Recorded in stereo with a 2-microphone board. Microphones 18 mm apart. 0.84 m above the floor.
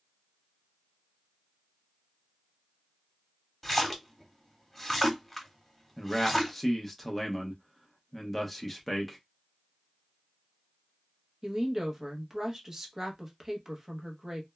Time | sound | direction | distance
3.6 | a splash | 5° left (ahead or behind) | 0.8 m
6.0 | a man speaking | 10° left (ahead or behind) | 0.7 m
11.4 | a woman speaking | 25° right (ahead or behind) | 0.8 m